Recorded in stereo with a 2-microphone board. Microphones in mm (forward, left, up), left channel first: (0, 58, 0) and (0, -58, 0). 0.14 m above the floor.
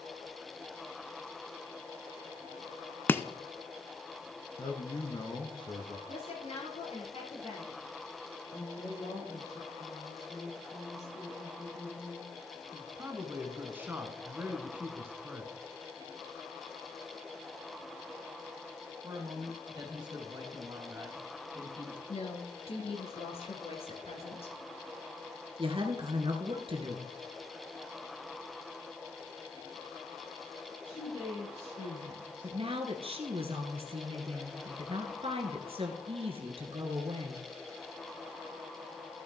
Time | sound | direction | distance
3.1 | chopping | 20° left (ahead or behind) | 0.6 m
4.6 | a man speaking | 45° left (ahead or behind) | 1.6 m
6.1 | a woman speaking | 60° left (ahead or behind) | 3.5 m
8.5 | a woman speaking | 70° left (ahead or behind) | 4 m
12.7 | a man speaking | 15° right (ahead or behind) | 1.5 m
19.0 | a man speaking | 40° right (ahead or behind) | 4 m
22.1 | a woman speaking | 60° left (ahead or behind) | 2.5 m
25.6 | a man speaking | 50° right (ahead or behind) | 1.8 m
30.8 | a woman speaking | 65° left (ahead or behind) | 4.5 m
32.4 | a woman speaking | 55° right (ahead or behind) | 1.8 m